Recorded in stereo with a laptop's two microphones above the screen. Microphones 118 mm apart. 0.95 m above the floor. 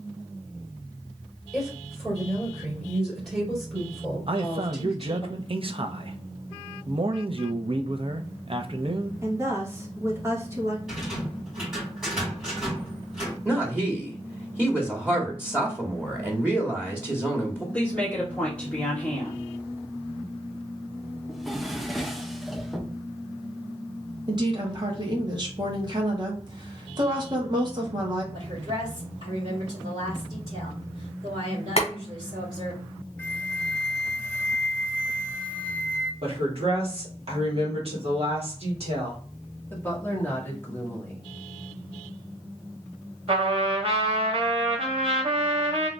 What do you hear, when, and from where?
1.5 s a woman speaking: centre (ahead or behind), 2.5 m
4.3 s a man speaking: 50° right (ahead or behind), 0.6 m
9.2 s a woman speaking: 25° right (ahead or behind), 1.0 m
10.9 s a rattle: 5° right (ahead or behind), 2.5 m
13.4 s a woman speaking: 15° right (ahead or behind), 1.1 m
17.7 s a woman speaking: 10° left (ahead or behind), 1.9 m
21.3 s a drawer: centre (ahead or behind), 0.5 m
24.3 s a woman speaking: 40° right (ahead or behind), 1.1 m
28.3 s a woman speaking: 50° right (ahead or behind), 1.8 m
31.8 s boiling: 55° left (ahead or behind), 1.6 m
33.2 s a flute: 15° left (ahead or behind), 0.9 m
36.2 s a woman speaking: 55° right (ahead or behind), 1.7 m
39.7 s a woman speaking: 15° left (ahead or behind), 1.4 m
43.3 s a trumpet: 50° right (ahead or behind), 1.1 m